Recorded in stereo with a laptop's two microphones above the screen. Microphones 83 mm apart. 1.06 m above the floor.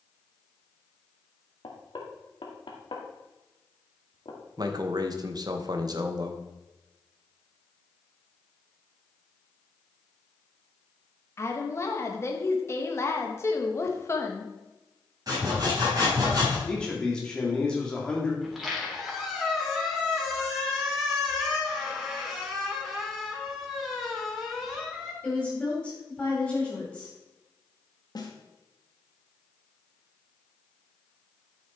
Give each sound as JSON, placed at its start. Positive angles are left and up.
{"t": 1.6, "sound": "knocking", "side_deg": 75, "distance_m": 1.8}
{"t": 4.6, "sound": "a man speaking", "side_deg": -50, "distance_m": 0.9}
{"t": 11.4, "sound": "a woman speaking", "side_deg": 35, "distance_m": 1.2}
{"t": 15.3, "sound": "sawing", "side_deg": -50, "distance_m": 4.5}
{"t": 16.7, "sound": "a man speaking", "side_deg": 10, "distance_m": 2.0}
{"t": 18.4, "sound": "a squeak", "side_deg": -5, "distance_m": 2.5}
{"t": 25.2, "sound": "a woman speaking", "side_deg": 15, "distance_m": 4.0}
{"t": 28.1, "sound": "a snare drum", "side_deg": 55, "distance_m": 1.5}